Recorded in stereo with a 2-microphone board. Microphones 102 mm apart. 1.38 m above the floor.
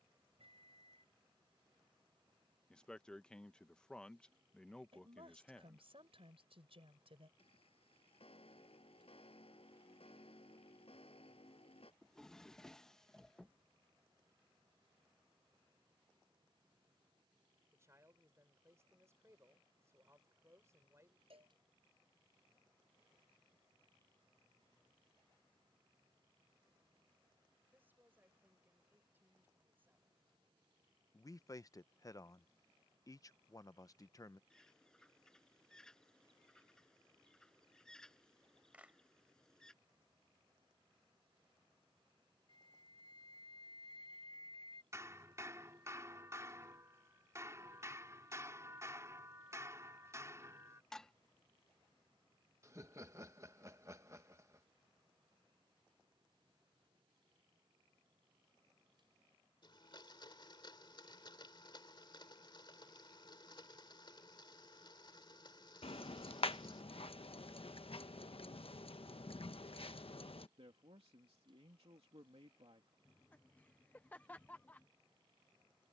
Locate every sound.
0.4 s a microwave: 75° right (ahead or behind)
2.7 s a man speaking: 10° left (ahead or behind)
4.9 s a woman speaking: 65° right (ahead or behind)
7.4 s a chime: 70° left (ahead or behind)
12.0 s a drawer: 5° left (ahead or behind)
17.7 s a man speaking: 30° right (ahead or behind)
21.3 s a cowbell: 65° right (ahead or behind)
27.7 s a woman speaking: 20° right (ahead or behind)
31.1 s a man speaking: 35° left (ahead or behind)
34.5 s a bird: 5° left (ahead or behind)
38.7 s a clap: 10° right (ahead or behind)
42.5 s a flute: 55° left (ahead or behind)
44.9 s hammering: 30° right (ahead or behind)
50.9 s dishes clattering: 5° left (ahead or behind)
52.6 s laughter: 30° right (ahead or behind)
59.6 s a blender: 50° left (ahead or behind)
65.8 s ticking: 70° left (ahead or behind)
70.6 s a man speaking: 70° right (ahead or behind)
73.0 s laughter: 15° left (ahead or behind)